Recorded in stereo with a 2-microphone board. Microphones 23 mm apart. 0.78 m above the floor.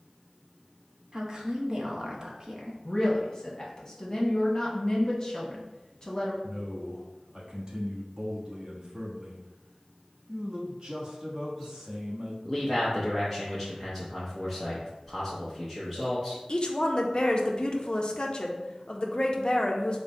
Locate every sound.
1.1 s a woman speaking: 35° right (ahead or behind), 0.8 m
2.9 s a woman speaking: 30° left (ahead or behind), 1.1 m
6.4 s a man speaking: 40° right (ahead or behind), 1.1 m
12.4 s a man speaking: centre (ahead or behind), 0.7 m
16.5 s a woman speaking: 45° left (ahead or behind), 0.5 m